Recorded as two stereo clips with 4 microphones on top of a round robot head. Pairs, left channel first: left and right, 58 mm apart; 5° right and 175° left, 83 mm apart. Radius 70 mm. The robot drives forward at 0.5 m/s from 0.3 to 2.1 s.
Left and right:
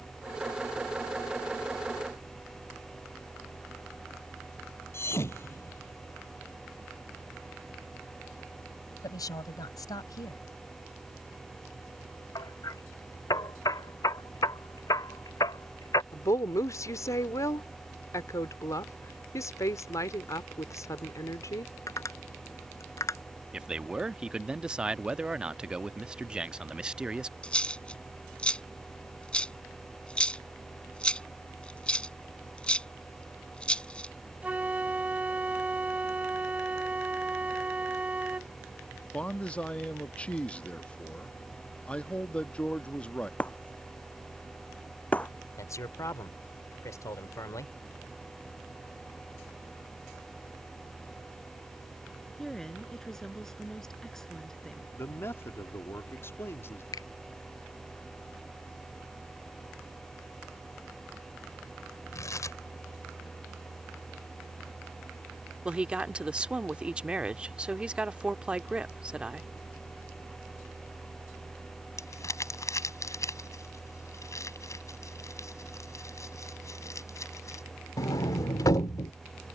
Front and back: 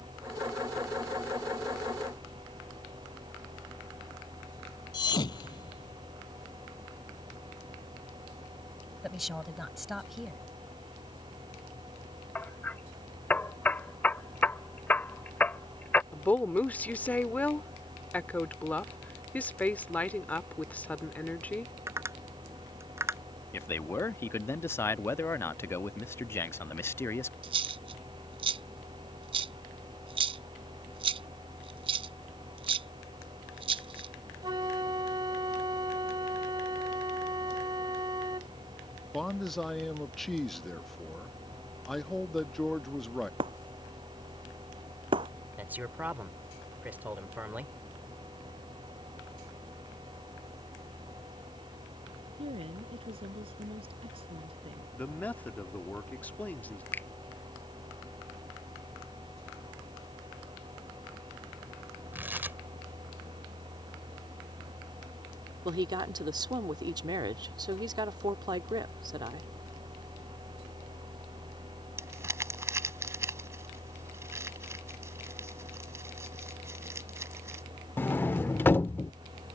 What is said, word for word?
But Michel did not stop here. A bull moose, you say, Will? Echoed Bluff, his face lighting up with sudden energy. If they were, he could then decide whether or not to go with Mister Jenks on the mysterious... Fond as I am of cheese, therefore, I hold that George was right. That's your problem, Chris told him firmly. Herein, it resembles the most excellent thing. The method of the work explains these. Well, he got into the swim with each marriage, so he's got a four-ply grip, said I.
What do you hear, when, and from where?
4.9 s a thud: 35° left
9.0 s a woman speaking: 90° left
12.3 s hammering: 65° left
16.1 s a woman speaking: 65° left
21.9 s tapping: 120° left
23.5 s a man speaking: 30° right
27.4 s a dropped coin: 160° left
34.4 s a flute: 150° right
39.1 s a man speaking: 80° left
43.4 s breaking glass: 155° left
45.6 s a man speaking: 110° left
52.4 s a woman speaking: 170° left
54.9 s a man speaking: 60° left
56.9 s a finger snap: 65° left
62.1 s tearing paper: 110° left
65.7 s a woman speaking: 160° right
72.0 s crumpling: 120° left
78.0 s a sliding door: 65° left